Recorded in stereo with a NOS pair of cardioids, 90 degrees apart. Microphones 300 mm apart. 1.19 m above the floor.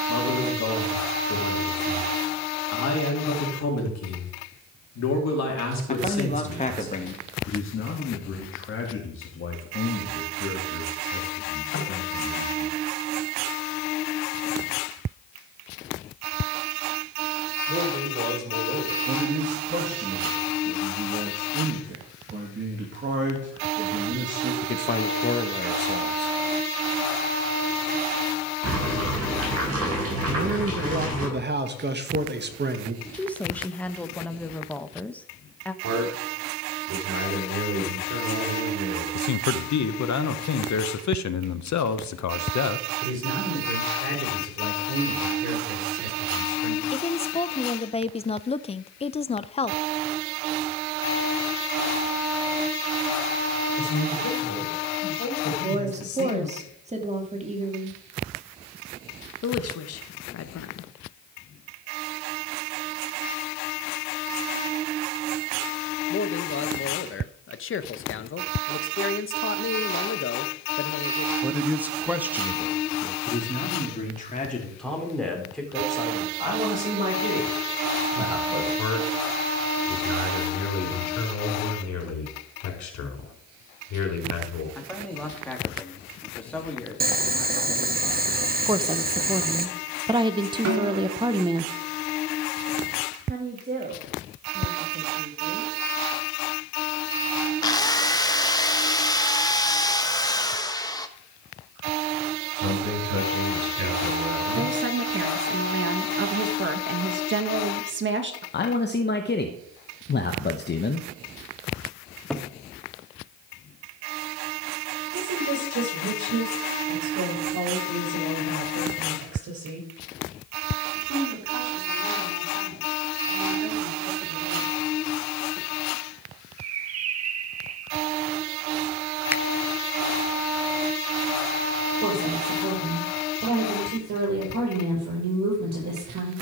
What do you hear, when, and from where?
0.1 s a man speaking: 60° left, 3 m
5.9 s a man speaking: 25° left, 1.9 m
7.5 s a man speaking: 45° left, 2.5 m
11.7 s knocking: 40° left, 4 m
17.7 s a man speaking: 30° right, 4.5 m
19.1 s a man speaking: 40° right, 2.5 m
24.6 s a man speaking: 35° left, 1.6 m
28.6 s boiling: 50° right, 6 m
30.3 s a man speaking: 35° right, 1.4 m
33.0 s a woman speaking: 5° left, 1.1 m
35.8 s a man speaking: 55° right, 3 m
39.1 s a man speaking: 70° left, 0.8 m
43.0 s a man speaking: 45° right, 5 m
46.9 s a woman speaking: 20° left, 0.6 m
53.8 s a man speaking: 70° left, 4 m
55.5 s a woman speaking: 20° right, 2 m
59.4 s a woman speaking: 55° left, 1.4 m
66.1 s a man speaking: 45° left, 1.0 m
71.4 s a man speaking: 5° right, 1.1 m
73.3 s a man speaking: 25° left, 3.5 m
74.8 s a man speaking: straight ahead, 4 m
76.4 s a man speaking: 25° right, 7.5 m
78.8 s a man speaking: 70° left, 4.5 m
84.8 s a man speaking: 5° left, 3 m
87.0 s boiling: 30° right, 1.3 m
88.7 s a woman speaking: 15° right, 0.9 m
90.7 s a snare drum: 60° right, 2.5 m
93.3 s a woman speaking: 30° right, 2.0 m
97.6 s a drill: 15° left, 0.9 m
102.5 s a man speaking: 55° right, 6.5 m
104.5 s a woman speaking: 40° right, 1.8 m
108.5 s a man speaking: 35° left, 0.8 m
112.3 s a cupboard door: 5° left, 1.1 m
115.1 s a woman speaking: 60° right, 6.5 m
121.0 s a woman speaking: 60° right, 4 m
126.6 s a bird: 60° right, 0.7 m
129.3 s a finger snap: 5° right, 0.6 m
132.0 s a woman speaking: 65° right, 5.5 m